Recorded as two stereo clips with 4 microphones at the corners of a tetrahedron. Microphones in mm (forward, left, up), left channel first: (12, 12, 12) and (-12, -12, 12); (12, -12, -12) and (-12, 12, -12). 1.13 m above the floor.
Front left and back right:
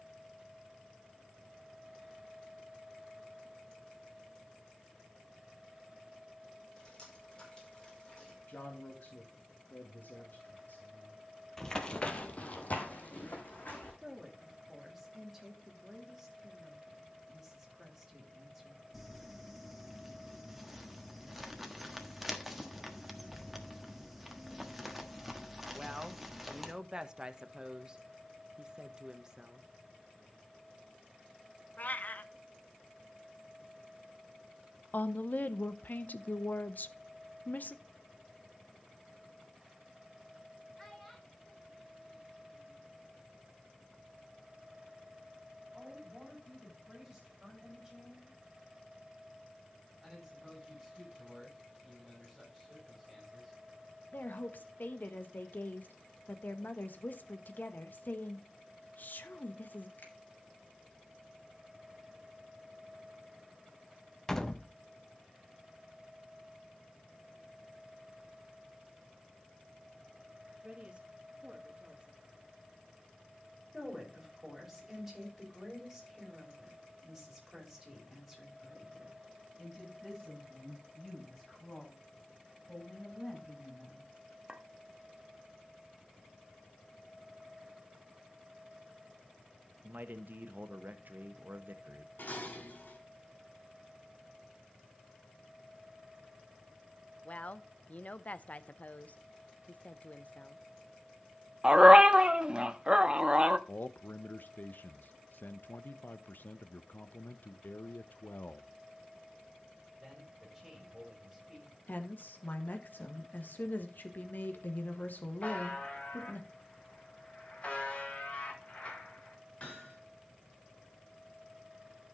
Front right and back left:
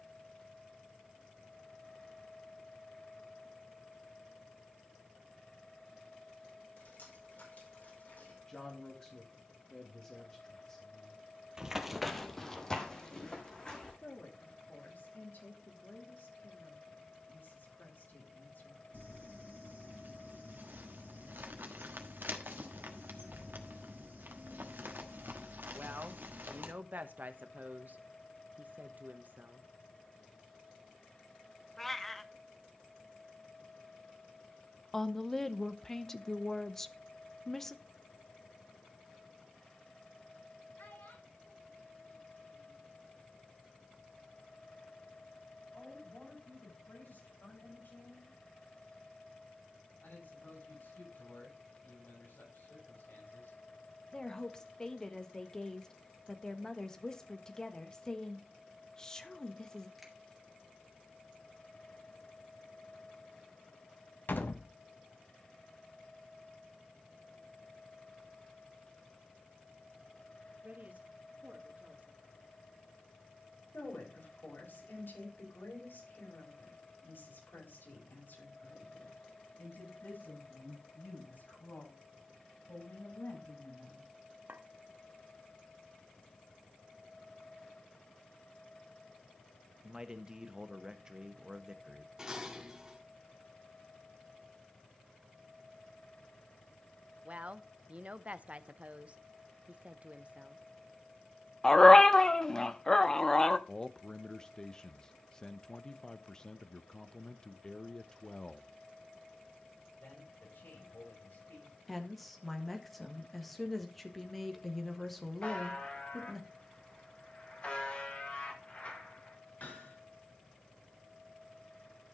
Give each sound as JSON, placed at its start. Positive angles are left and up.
{"t": 6.8, "sound": "dripping", "azimuth_deg": -20, "distance_m": 5.0}
{"t": 8.5, "sound": "a man speaking", "azimuth_deg": 20, "distance_m": 2.0}
{"t": 11.6, "sound": "running footsteps", "azimuth_deg": 105, "distance_m": 1.2}
{"t": 14.0, "sound": "a woman speaking", "azimuth_deg": -50, "distance_m": 3.0}
{"t": 18.9, "sound": "crumpling", "azimuth_deg": 140, "distance_m": 1.4}
{"t": 25.7, "sound": "a woman speaking", "azimuth_deg": 160, "distance_m": 1.0}
{"t": 31.8, "sound": "a cat meowing", "azimuth_deg": 35, "distance_m": 0.7}
{"t": 34.9, "sound": "a woman speaking", "azimuth_deg": 35, "distance_m": 0.7}
{"t": 40.8, "sound": "a child speaking", "azimuth_deg": -35, "distance_m": 2.0}
{"t": 45.7, "sound": "a woman speaking", "azimuth_deg": -45, "distance_m": 6.0}
{"t": 50.0, "sound": "a man speaking", "azimuth_deg": -45, "distance_m": 7.0}
{"t": 54.1, "sound": "a woman speaking", "azimuth_deg": 25, "distance_m": 1.2}
{"t": 60.0, "sound": "a finger snap", "azimuth_deg": 40, "distance_m": 2.5}
{"t": 64.3, "sound": "a door slam", "azimuth_deg": -30, "distance_m": 0.9}
{"t": 70.6, "sound": "a woman speaking", "azimuth_deg": 170, "distance_m": 2.0}
{"t": 73.7, "sound": "a woman speaking", "azimuth_deg": -50, "distance_m": 5.5}
{"t": 79.6, "sound": "a woman speaking", "azimuth_deg": -40, "distance_m": 8.0}
{"t": 84.5, "sound": "a clink", "azimuth_deg": 160, "distance_m": 1.0}
{"t": 89.8, "sound": "a man speaking", "azimuth_deg": -155, "distance_m": 1.0}
{"t": 92.2, "sound": "dishes clattering", "azimuth_deg": 65, "distance_m": 2.0}
{"t": 97.2, "sound": "a woman speaking", "azimuth_deg": 85, "distance_m": 0.5}
{"t": 101.6, "sound": "a dog barking", "azimuth_deg": -105, "distance_m": 0.6}
{"t": 103.7, "sound": "a man speaking", "azimuth_deg": 25, "distance_m": 0.7}
{"t": 110.0, "sound": "a man speaking", "azimuth_deg": -50, "distance_m": 5.5}
{"t": 111.9, "sound": "a woman speaking", "azimuth_deg": 45, "distance_m": 1.4}
{"t": 115.4, "sound": "a buzzer", "azimuth_deg": 5, "distance_m": 1.9}
{"t": 119.6, "sound": "hammering", "azimuth_deg": -10, "distance_m": 5.0}